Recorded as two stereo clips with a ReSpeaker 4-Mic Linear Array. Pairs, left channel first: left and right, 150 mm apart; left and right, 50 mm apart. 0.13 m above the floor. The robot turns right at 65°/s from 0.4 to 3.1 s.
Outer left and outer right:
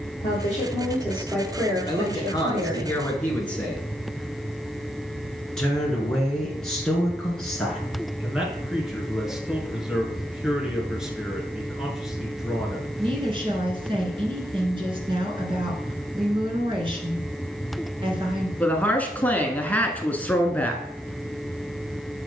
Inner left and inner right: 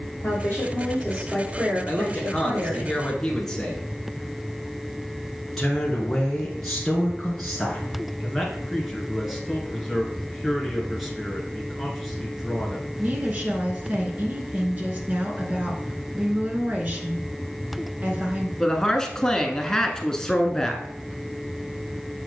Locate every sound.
0.2 s a woman speaking: 115° left, 3.5 m; by 2.9 s 85° right, 3.5 m
1.9 s a man speaking: 80° left, 1.9 m; by 3.8 s 160° left, 1.9 m
5.6 s a woman speaking: 5° left (ahead or behind), 1.8 m
8.2 s a man speaking: 5° right (ahead or behind), 2 m
13.0 s a woman speaking: 35° right (ahead or behind), 1.9 m
18.6 s a woman speaking: 10° left (ahead or behind), 1.2 m